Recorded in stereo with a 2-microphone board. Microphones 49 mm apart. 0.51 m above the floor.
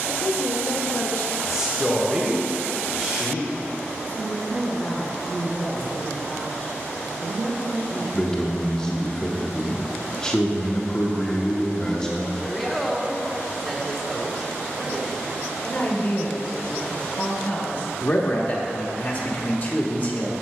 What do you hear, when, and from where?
0.1 s a woman speaking: 45° left (ahead or behind), 0.9 m; by 1.3 s 65° left (ahead or behind), 1.7 m
1.4 s a man speaking: 10° right (ahead or behind), 1.2 m
4.1 s a woman speaking: 40° left (ahead or behind), 1.8 m
8.1 s a man speaking: 15° left (ahead or behind), 0.9 m
12.4 s a woman speaking: 5° left (ahead or behind), 0.9 m
15.6 s a woman speaking: 40° left (ahead or behind), 1.5 m
18.0 s a man speaking: 40° left (ahead or behind), 1.0 m